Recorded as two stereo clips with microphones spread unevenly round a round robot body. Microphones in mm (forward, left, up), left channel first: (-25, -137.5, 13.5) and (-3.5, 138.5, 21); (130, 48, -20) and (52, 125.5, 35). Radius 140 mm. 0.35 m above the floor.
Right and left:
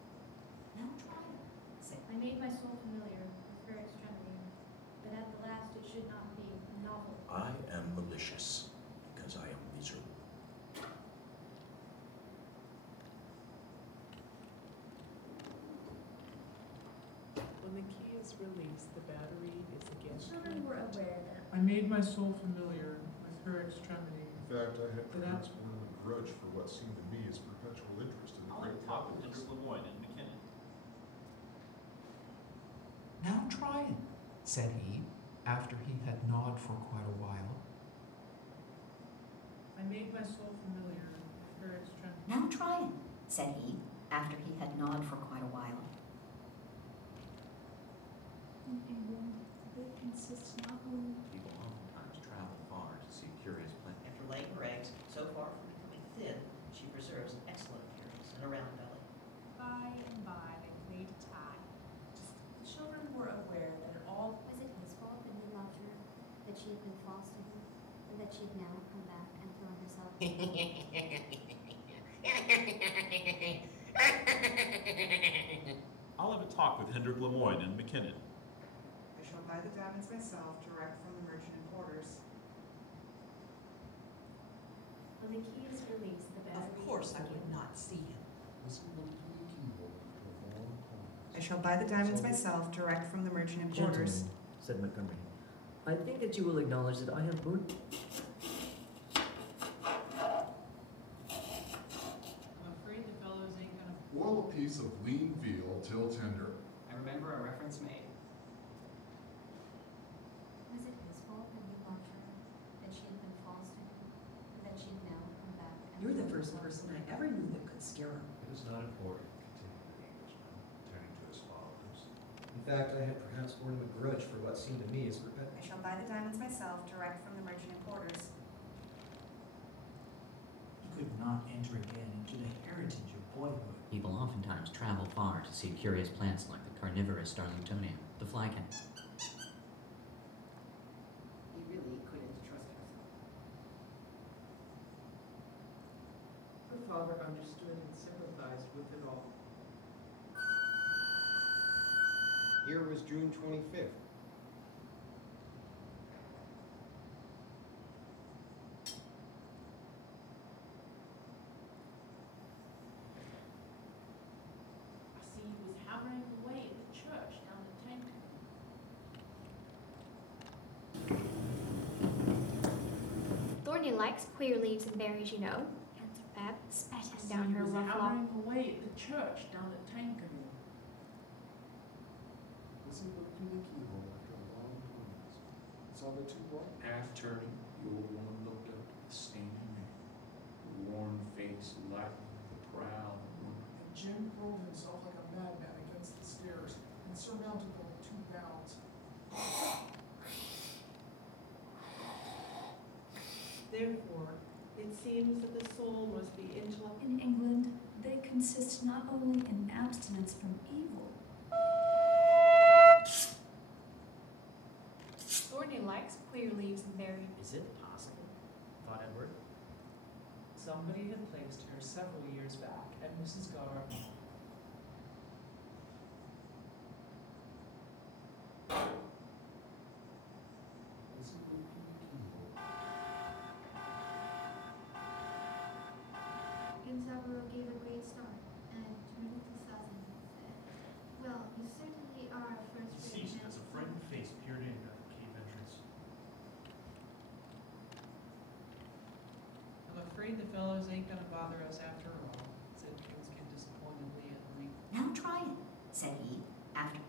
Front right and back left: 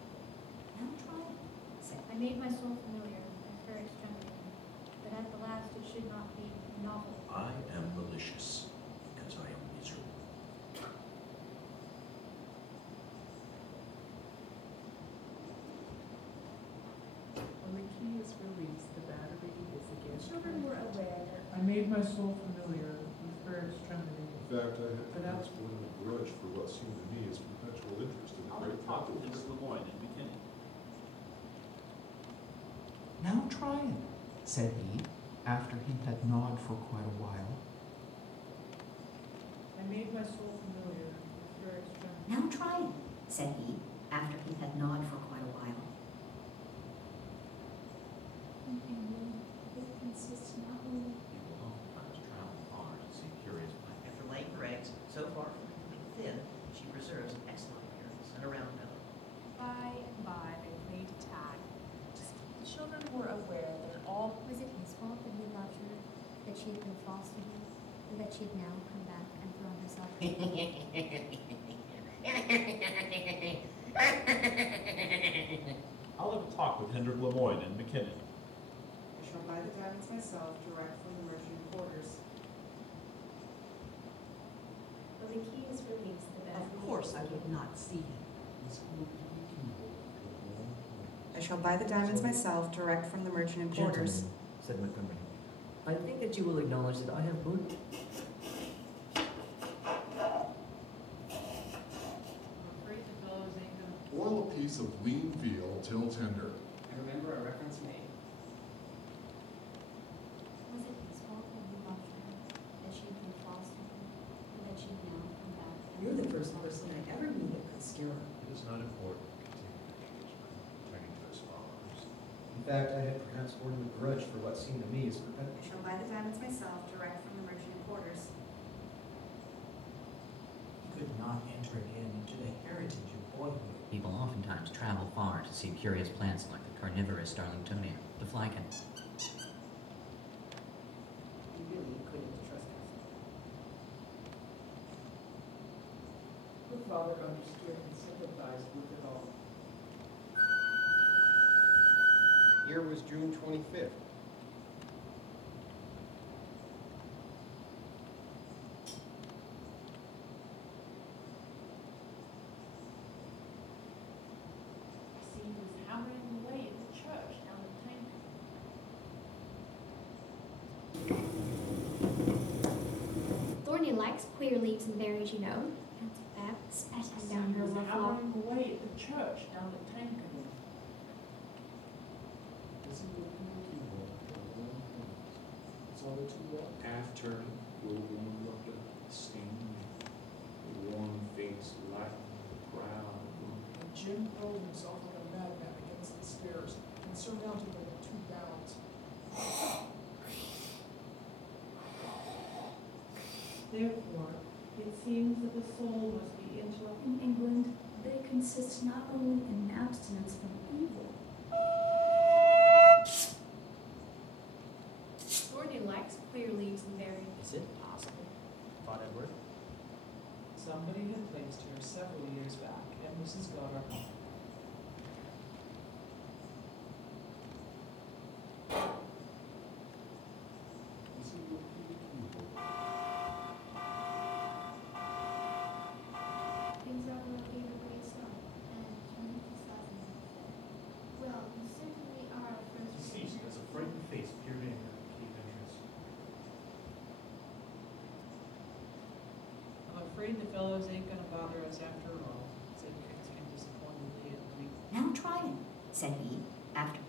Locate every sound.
0.7 s a woman speaking: 130° left, 2.5 m
2.1 s a woman speaking: 105° left, 1.3 m
7.3 s a man speaking: 165° right, 1.5 m
10.7 s a drawer: 130° left, 4 m
17.6 s a woman speaking: 100° right, 0.9 m
20.1 s a woman speaking: 135° left, 3.5 m
21.5 s a woman speaking: 130° right, 1.6 m
24.4 s a man speaking: 125° left, 2.5 m
28.5 s a man speaking: 125° left, 3 m
33.2 s a woman speaking: 80° right, 1.0 m
39.8 s a woman speaking: 150° left, 3.5 m
42.3 s a woman speaking: 170° left, 1.9 m
48.6 s a woman speaking: 135° left, 4.5 m
51.3 s a man speaking: 165° right, 1.2 m
54.0 s a man speaking: 155° left, 2 m
59.6 s a woman speaking: 20° left, 1.4 m
62.5 s a woman speaking: 70° left, 2 m
64.5 s a woman speaking: 5° left, 1.2 m
70.2 s laughter: 95° right, 1.0 m
76.2 s a man speaking: 105° right, 1.1 m
79.2 s a woman speaking: 120° left, 4 m
85.2 s a woman speaking: 115° left, 3.5 m
86.5 s a woman speaking: 85° right, 1.2 m
88.6 s a man speaking: 160° left, 1.4 m
91.3 s a woman speaking: 95° left, 0.9 m
93.7 s a man speaking: 135° left, 1.2 m
97.7 s chopping: 165° right, 1.0 m
102.6 s a woman speaking: 155° left, 2.5 m
104.1 s a man speaking: 75° left, 2 m
106.9 s a man speaking: 170° left, 3 m
110.7 s a woman speaking: 95° left, 3 m
116.0 s a woman speaking: 125° left, 4.5 m
118.4 s a man speaking: 130° left, 1.3 m
122.5 s a man speaking: 105° left, 1.7 m
125.5 s a woman speaking: 170° left, 2.5 m
130.8 s a man speaking: 95° left, 2.5 m
133.9 s a man speaking: 135° left, 1.0 m
138.7 s a squeak: 100° left, 1.7 m
141.5 s a man speaking: 115° left, 2.5 m
146.7 s a woman speaking: 140° left, 4.5 m
150.3 s a flute: 160° left, 3 m
152.6 s a man speaking: 105° left, 0.8 m
158.9 s cutlery clinking: 150° right, 1.7 m
165.2 s a woman speaking: 115° left, 2.0 m
170.9 s boiling: 95° left, 1.9 m
173.7 s a woman speaking: 170° right, 0.8 m
177.1 s a woman speaking: 160° left, 4 m
182.8 s a man speaking: 165° left, 2 m
186.8 s a man speaking: 150° left, 3.5 m
193.8 s a woman speaking: 80° left, 1.8 m
199.3 s breathing: 155° left, 4 m
203.7 s a woman speaking: straight behind, 1.4 m
207.0 s a woman speaking: 130° right, 1.9 m
211.5 s a flute: 110° left, 0.6 m
213.1 s tearing paper: 135° left, 1.9 m
215.5 s a woman speaking: 165° left, 1.8 m
217.4 s a man speaking: 70° left, 1.0 m
220.6 s a woman speaking: 120° left, 4.5 m
223.9 s a clunk: 135° left, 4 m
228.7 s knocking: 155° left, 3.5 m
231.1 s a man speaking: 100° left, 2.5 m
232.6 s a buzzer: 100° left, 1.3 m
236.8 s a woman speaking: 135° left, 3.5 m
242.9 s a man speaking: 125° left, 2 m
249.9 s a woman speaking: 125° left, 1.6 m
254.9 s a woman speaking: 105° left, 1.9 m